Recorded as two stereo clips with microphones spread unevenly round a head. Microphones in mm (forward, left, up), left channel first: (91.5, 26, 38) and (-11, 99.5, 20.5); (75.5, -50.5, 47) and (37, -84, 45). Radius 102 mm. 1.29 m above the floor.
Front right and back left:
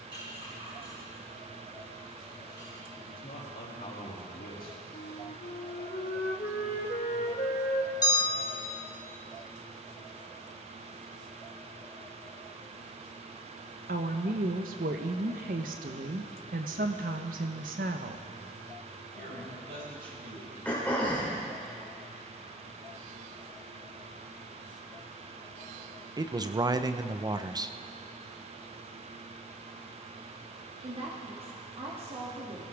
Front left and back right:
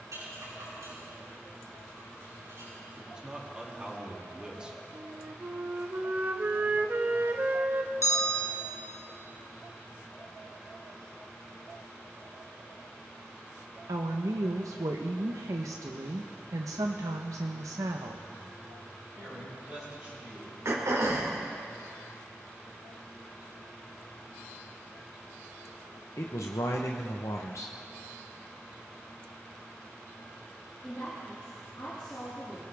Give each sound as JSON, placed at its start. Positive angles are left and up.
{"t": 0.1, "sound": "a rattle", "azimuth_deg": -150, "distance_m": 8.0}
{"t": 3.0, "sound": "a man speaking", "azimuth_deg": -65, "distance_m": 3.0}
{"t": 4.9, "sound": "a flute", "azimuth_deg": -90, "distance_m": 1.0}
{"t": 8.0, "sound": "a bell", "azimuth_deg": 20, "distance_m": 1.9}
{"t": 13.9, "sound": "a woman speaking", "azimuth_deg": 180, "distance_m": 0.9}
{"t": 19.2, "sound": "a man speaking", "azimuth_deg": 150, "distance_m": 6.5}
{"t": 20.6, "sound": "throat clearing", "azimuth_deg": -115, "distance_m": 2.0}
{"t": 26.2, "sound": "a man speaking", "azimuth_deg": 85, "distance_m": 0.9}
{"t": 30.8, "sound": "a woman speaking", "azimuth_deg": 110, "distance_m": 2.5}